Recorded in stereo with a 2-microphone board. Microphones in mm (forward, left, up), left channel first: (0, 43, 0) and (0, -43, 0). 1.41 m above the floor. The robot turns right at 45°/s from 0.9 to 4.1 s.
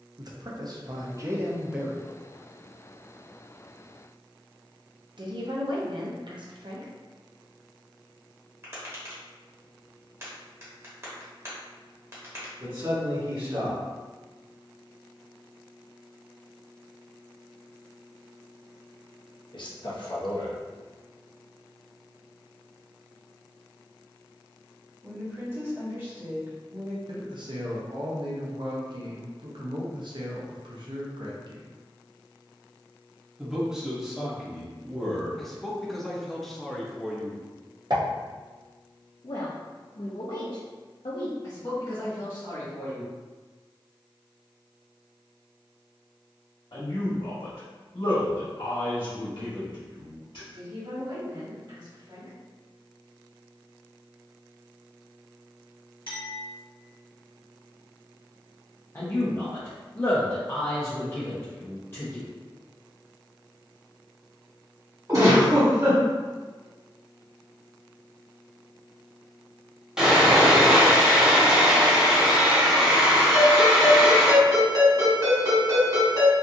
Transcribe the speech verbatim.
with a preface by J M Barrie. "Did he run away, then?" asked Frank. But suddenly he stopped. Estafadora. When the princess understood, will prohibit the sale of all native wild game, but promote the sale of preserved bred game. The books of Saki were... I spoke because I felt sorry for you. Well, we will wait. A week. I spoke because I felt sorry for you. And you, Robert, learn that eyes were given to you to... Did he run away, then? Asked Frank. And you, Robert, learn that eyes were given to you to do...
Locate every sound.
0.2 s a man speaking: 55° right, 0.5 m; by 2.1 s 5° left, 0.5 m
5.2 s a woman speaking: 55° right (ahead or behind), 0.6 m
8.6 s tapping: 30° right (ahead or behind), 1.0 m
12.6 s a man speaking: 55° right (ahead or behind), 1.5 m
19.5 s a man speaking: 60° left (ahead or behind), 0.6 m
25.0 s a woman speaking: 25° right (ahead or behind), 1.2 m
27.1 s a man speaking: 55° right (ahead or behind), 0.7 m
33.4 s a man speaking: 10° right (ahead or behind), 0.9 m
35.4 s a man speaking: 5° left (ahead or behind), 0.6 m
37.9 s a pop: 55° right (ahead or behind), 0.6 m
39.2 s a woman speaking: 70° left (ahead or behind), 0.6 m
41.4 s a man speaking: 45° left (ahead or behind), 1.4 m
46.7 s a man speaking: 60° left (ahead or behind), 1.1 m
50.5 s a woman speaking: 55° right (ahead or behind), 1.4 m
56.1 s a clink: 60° left (ahead or behind), 1.2 m
59.0 s a man speaking: 30° left (ahead or behind), 0.5 m
65.1 s a giggle: 45° right (ahead or behind), 1.8 m
70.0 s sawing: 10° right (ahead or behind), 1.2 m
73.3 s a ringtone: 45° right (ahead or behind), 1.7 m